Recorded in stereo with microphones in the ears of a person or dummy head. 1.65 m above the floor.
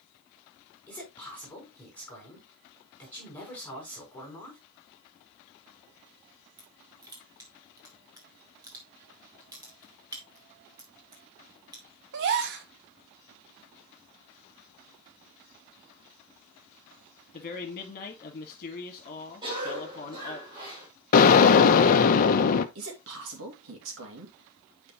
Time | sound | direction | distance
0.9 | a man speaking | 5° left (ahead or behind) | 5.5 m
6.6 | crushing | 20° right (ahead or behind) | 0.8 m
12.1 | a gasp | 60° right (ahead or behind) | 0.8 m
17.3 | a man speaking | 45° left (ahead or behind) | 1.6 m
19.4 | a cough | 25° right (ahead or behind) | 4 m
21.1 | an explosion | 50° left (ahead or behind) | 0.8 m
22.8 | a man speaking | 75° right (ahead or behind) | 2.5 m